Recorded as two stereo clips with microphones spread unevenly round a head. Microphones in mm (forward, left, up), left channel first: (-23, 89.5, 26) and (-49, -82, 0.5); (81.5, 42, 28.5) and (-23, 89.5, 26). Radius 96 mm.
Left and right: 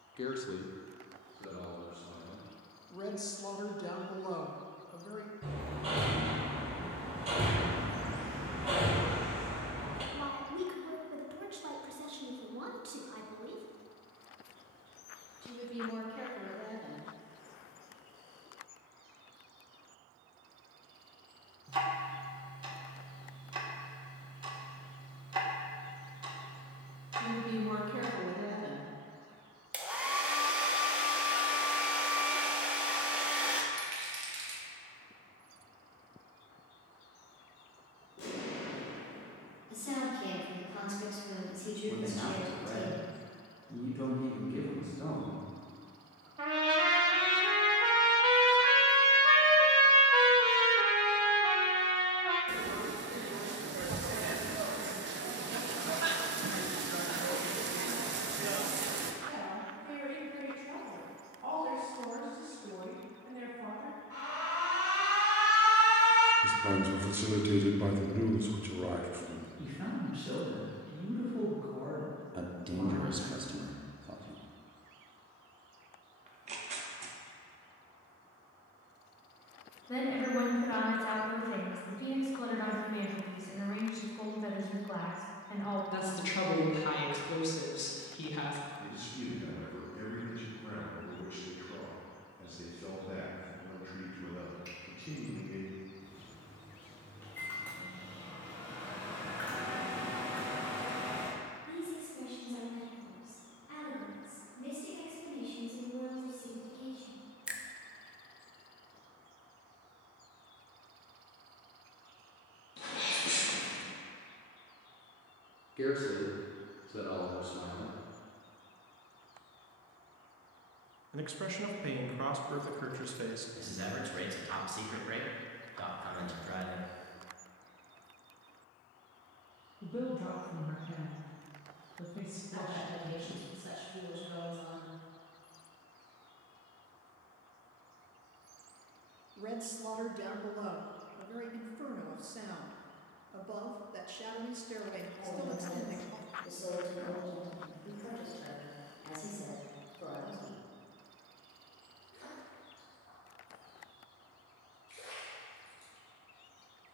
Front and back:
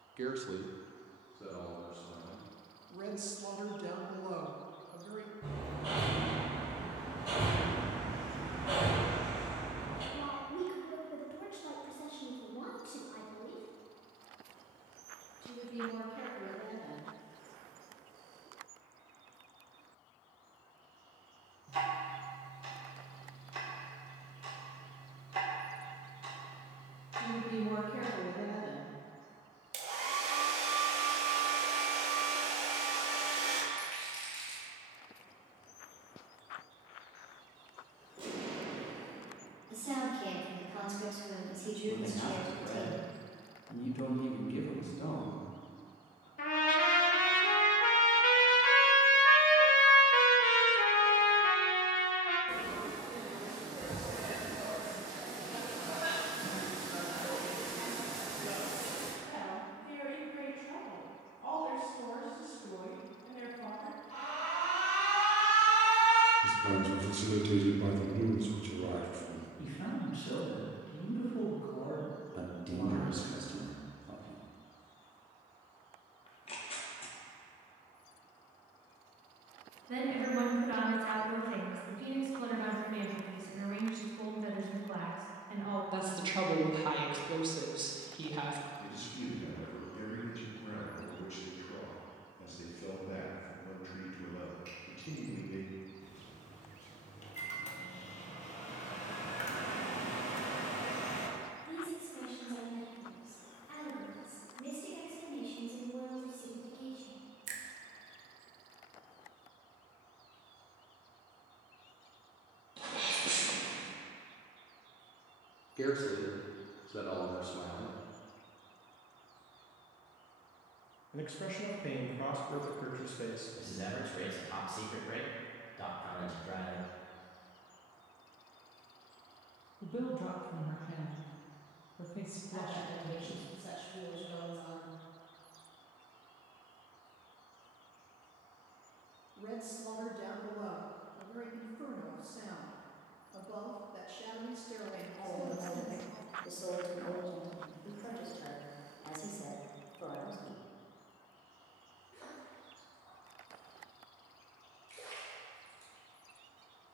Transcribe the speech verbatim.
Scarcely, said Oliver, smiling. Red slaughtered down below. A very... Why, we could work with a torchlight procession if we wanted to, I believe. You would be more careful with that then. You would be more careful with that then. The sound came from the conscript's room as he drew his chair to the table. And you don't even give him a stone. Plans were facilitated by the news which arrived from... He found himself a beautiful garden. A dangerous customer, thought he. Then everyone put on its outdoor things. The phoenix fluttered on her mantelpiece and arranged its golden feathers in glass, and all... That's the trouble with high explosives. He has... It is few, however, buried into the ground over which they trod, as they fell back from one tree to another, continually making... Scarcely, said Oliver, smiling. An expression of pain crossed Bertha Kircher's face. Missus Everett's rates a top secret rate? Doc commented dryly. The bill dropped from her hand. Her face flushed at patience with such foolish goings on. Red slaughtered down below, a very inferno of sound. Above, that shadowy stairway hall was ending. The soul to the old gentleman who purchased her, as he said, for our husband.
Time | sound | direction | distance
0.2 | a man speaking | 145° left | 0.6 m
2.9 | a woman speaking | 150° left | 0.8 m
5.4 | hammering | 145° right | 1.4 m
10.1 | a woman speaking | 65° right | 0.7 m
15.4 | a woman speaking | 165° left | 2.0 m
21.7 | ticking | 160° right | 0.6 m
27.1 | a woman speaking | 75° right | 1.1 m
29.7 | a hair dryer | 170° left | 0.5 m
33.7 | a rattle | 60° right | 0.8 m
38.2 | an explosion | 110° left | 1.3 m
39.7 | a woman speaking | 115° left | 2 m
41.9 | a man speaking | 5° left | 1.0 m
46.4 | a trumpet | 30° right | 0.5 m
52.5 | frying | 130° right | 0.5 m
59.2 | a woman speaking | 30° right | 2 m
64.1 | an alarm | 5° left | 2 m
66.4 | a man speaking | 175° right | 0.8 m
69.6 | a man speaking | 15° right | 1.7 m
72.3 | a man speaking | 155° right | 0.8 m
76.3 | tearing paper | 60° right | 0.5 m
79.9 | a woman speaking | 155° left | 1.4 m
85.9 | a woman speaking | 105° left | 1.1 m
88.8 | a man speaking | straight ahead | 1.0 m
94.7 | a finger snap | 170° right | 2 m
96.0 | a microwave | straight ahead | 0.7 m
101.7 | a woman speaking | 40° left | 2.0 m
107.5 | a finger snap | 175° left | 0.5 m
112.8 | a sneeze | 110° left | 0.7 m
115.8 | a man speaking | 35° left | 0.9 m
121.1 | a man speaking | 70° right | 0.6 m
123.6 | a man speaking | 95° right | 0.9 m
129.8 | a woman speaking | 15° left | 0.6 m
132.5 | a woman speaking | 90° right | 1.0 m
139.4 | a woman speaking | 145° right | 0.6 m
145.2 | a woman speaking | 25° left | 1.4 m
152.1 | a splash | 40° left | 2.0 m